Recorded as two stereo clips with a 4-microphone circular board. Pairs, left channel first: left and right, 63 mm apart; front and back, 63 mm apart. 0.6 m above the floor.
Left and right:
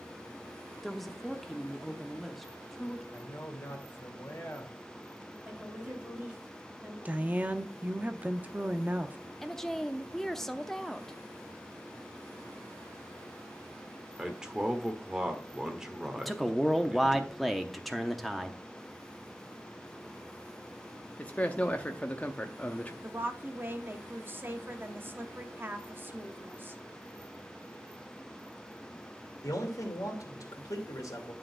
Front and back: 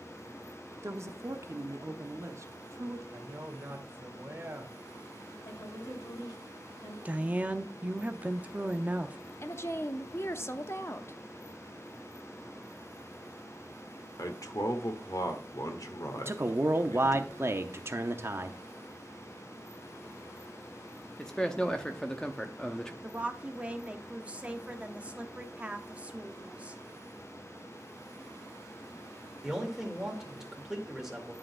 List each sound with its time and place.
0.8 s a woman speaking: 175° left, 1.0 m
3.1 s a man speaking: 130° left, 2 m
5.5 s a woman speaking: 25° right, 5.5 m
7.0 s a woman speaking: 135° right, 0.7 m
9.4 s a woman speaking: 10° left, 0.7 m
14.2 s a man speaking: 10° right, 1.3 m
16.2 s a man speaking: straight behind, 0.7 m
21.2 s a man speaking: 65° left, 0.7 m
23.0 s a woman speaking: 120° right, 1.0 m
29.4 s a man speaking: 95° left, 2.5 m